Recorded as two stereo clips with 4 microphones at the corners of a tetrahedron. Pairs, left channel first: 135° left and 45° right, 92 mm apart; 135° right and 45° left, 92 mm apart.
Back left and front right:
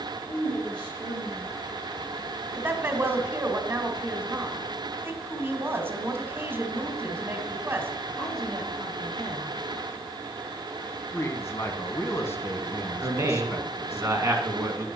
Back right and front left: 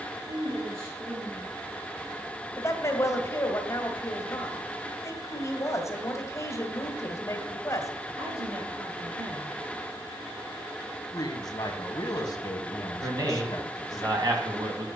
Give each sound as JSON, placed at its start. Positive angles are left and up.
{"t": 0.3, "sound": "a woman speaking", "azimuth_deg": 100, "distance_m": 6.0}
{"t": 2.6, "sound": "a woman speaking", "azimuth_deg": -100, "distance_m": 1.8}
{"t": 8.2, "sound": "a woman speaking", "azimuth_deg": 50, "distance_m": 6.5}
{"t": 11.1, "sound": "a woman speaking", "azimuth_deg": -170, "distance_m": 1.5}
{"t": 13.0, "sound": "a man speaking", "azimuth_deg": 10, "distance_m": 2.5}